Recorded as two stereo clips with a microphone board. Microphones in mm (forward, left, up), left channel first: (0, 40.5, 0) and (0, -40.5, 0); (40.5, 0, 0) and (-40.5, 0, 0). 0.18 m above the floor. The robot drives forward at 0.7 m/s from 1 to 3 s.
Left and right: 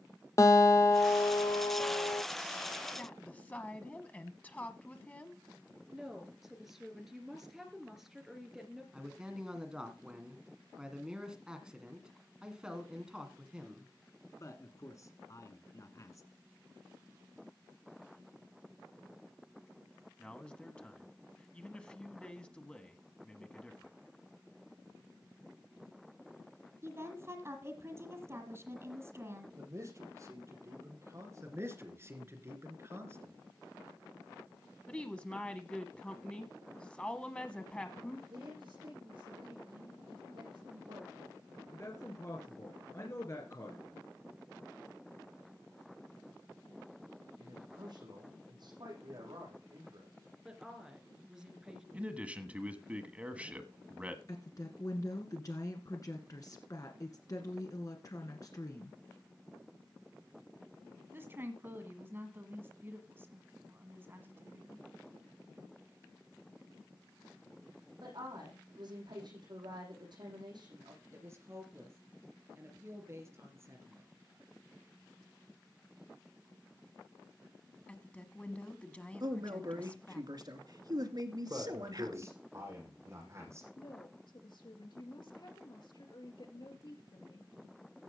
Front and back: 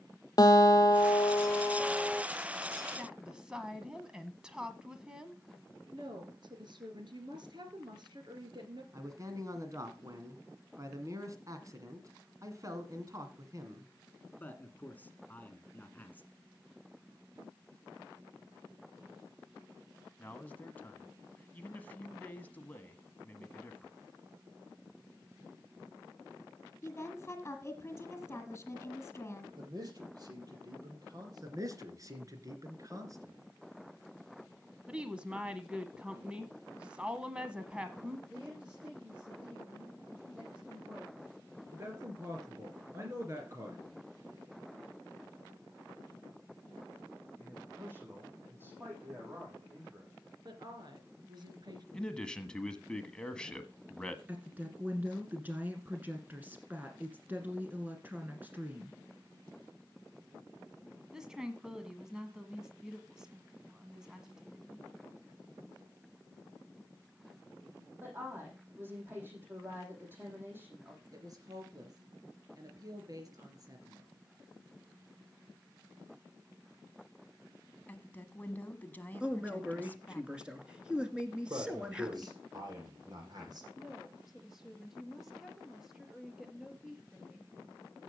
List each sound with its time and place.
0.4 s a guitar: 40° left, 1.3 m; by 2.2 s 80° left, 0.8 m
3.0 s a woman speaking: 115° left, 1.1 m; by 5.4 s 120° left, 1.1 m
5.9 s a woman speaking: 175° right, 3 m
8.9 s a man speaking: 170° right, 1.9 m
14.4 s a man speaking: 60° left, 1.6 m
20.2 s a man speaking: 35° left, 1.1 m
26.8 s a woman speaking: 55° right, 1.9 m
29.6 s a man speaking: 140° right, 4 m
31.4 s a man speaking: 145° right, 3 m
34.9 s a woman speaking: 135° left, 1.0 m
38.3 s a man speaking: 105° right, 8 m
41.7 s a man speaking: 135° left, 2.5 m
47.4 s a man speaking: 115° right, 7.5 m
50.5 s a woman speaking: 170° right, 3 m
51.9 s a man speaking: 60° right, 1.2 m
54.3 s a woman speaking: 115° left, 1.9 m
61.1 s a woman speaking: 105° right, 1.6 m
68.0 s a woman speaking: 115° right, 7 m
71.1 s a woman speaking: 145° right, 3 m
77.9 s a woman speaking: 35° left, 1.3 m
79.2 s a man speaking: 105° right, 2 m
81.5 s a man speaking: 145° right, 6.5 m
83.8 s a woman speaking: 95° left, 3 m